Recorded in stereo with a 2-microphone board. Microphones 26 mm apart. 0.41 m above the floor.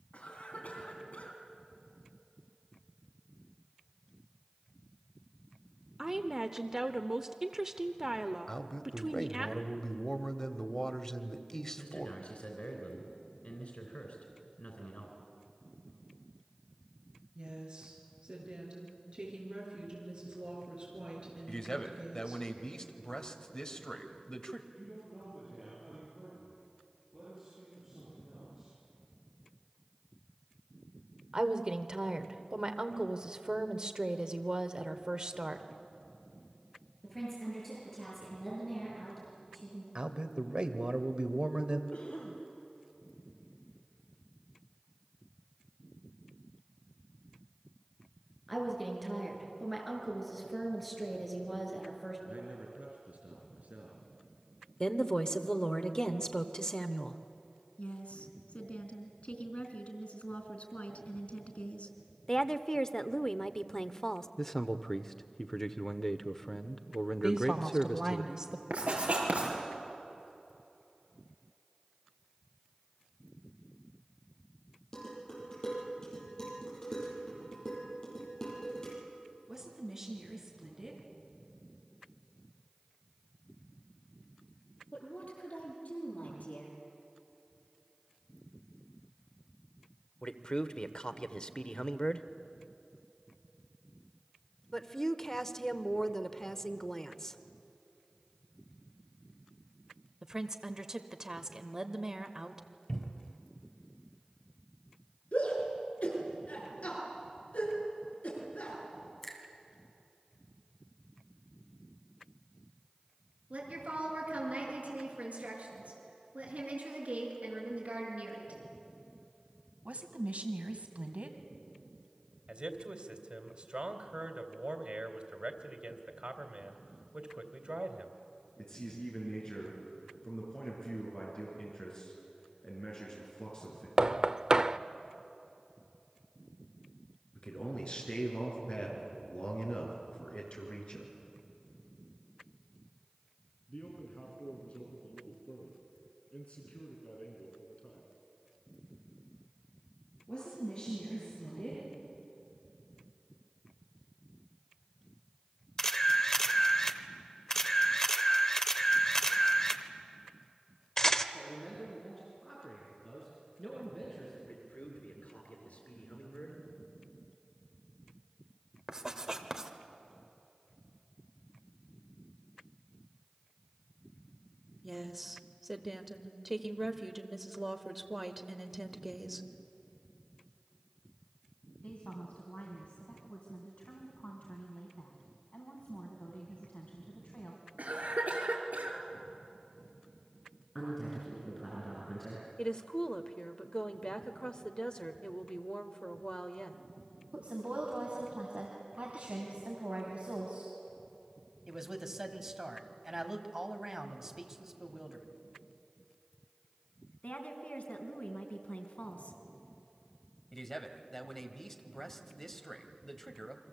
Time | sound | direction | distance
0.1 | a cough | 70° left (ahead or behind) | 4 m
6.0 | a woman speaking | 20° right (ahead or behind) | 0.9 m
8.5 | a man speaking | 15° left (ahead or behind) | 1.4 m
11.8 | a man speaking | 60° left (ahead or behind) | 3.5 m
17.4 | a woman speaking | 35° right (ahead or behind) | 7.5 m
21.5 | a man speaking | 35° left (ahead or behind) | 2 m
24.7 | a man speaking | 5° right (ahead or behind) | 10 m
31.3 | a woman speaking | 35° right (ahead or behind) | 1.5 m
37.0 | a woman speaking | 15° left (ahead or behind) | 8 m
40.0 | a man speaking | 40° right (ahead or behind) | 1.7 m
41.9 | a cough | 65° left (ahead or behind) | 2.5 m
48.5 | a woman speaking | 5° left (ahead or behind) | 6 m
52.3 | a man speaking | 75° right (ahead or behind) | 4.5 m
54.8 | a woman speaking | 30° left (ahead or behind) | 1.2 m
57.8 | a woman speaking | 55° left (ahead or behind) | 3.5 m
62.3 | a woman speaking | 20° left (ahead or behind) | 0.8 m
64.4 | a man speaking | 10° left (ahead or behind) | 0.8 m
67.2 | a woman speaking | 35° right (ahead or behind) | 1.3 m
68.7 | writing | 50° right (ahead or behind) | 6 m
74.9 | dishes clattering | 35° left (ahead or behind) | 9.5 m
79.5 | a woman speaking | 15° right (ahead or behind) | 6 m
84.9 | a woman speaking | 85° left | 9.5 m
90.2 | a man speaking | 35° left (ahead or behind) | 1.1 m
94.7 | a woman speaking | 15° left (ahead or behind) | 1.1 m
100.2 | a woman speaking | 20° right (ahead or behind) | 1.2 m
102.9 | a cupboard door | 20° left (ahead or behind) | 1.6 m
105.3 | a shout | 70° left (ahead or behind) | 7 m
109.2 | a finger snap | 15° left (ahead or behind) | 3.5 m
113.5 | a woman speaking | 65° right (ahead or behind) | 7 m
119.8 | a woman speaking | 65° right (ahead or behind) | 2.5 m
122.5 | a man speaking | 50° right (ahead or behind) | 2 m
128.6 | a man speaking | 35° left (ahead or behind) | 6 m
134.0 | knocking | 30° right (ahead or behind) | 0.6 m
137.3 | a man speaking | 50° left (ahead or behind) | 6 m
143.7 | a man speaking | 60° left (ahead or behind) | 4 m
150.3 | a woman speaking | 45° left (ahead or behind) | 7.5 m
155.8 | a camera shutter | 25° left (ahead or behind) | 1.2 m
161.3 | a man speaking | 20° left (ahead or behind) | 5 m
164.4 | a man speaking | 75° left (ahead or behind) | 7 m
168.9 | writing | 20° right (ahead or behind) | 1.6 m
174.8 | a woman speaking | 5° right (ahead or behind) | 1.5 m
181.8 | a woman speaking | 70° left (ahead or behind) | 3.5 m
187.8 | a cough | 75° right (ahead or behind) | 6 m
190.8 | a man speaking | 15° left (ahead or behind) | 6 m
192.6 | a woman speaking | 40° left (ahead or behind) | 1.2 m
197.3 | a woman speaking | 55° right (ahead or behind) | 3.5 m
201.7 | a man speaking | 15° right (ahead or behind) | 2.5 m
207.2 | a woman speaking | 75° left (ahead or behind) | 3.5 m
210.5 | a man speaking | 20° left (ahead or behind) | 2 m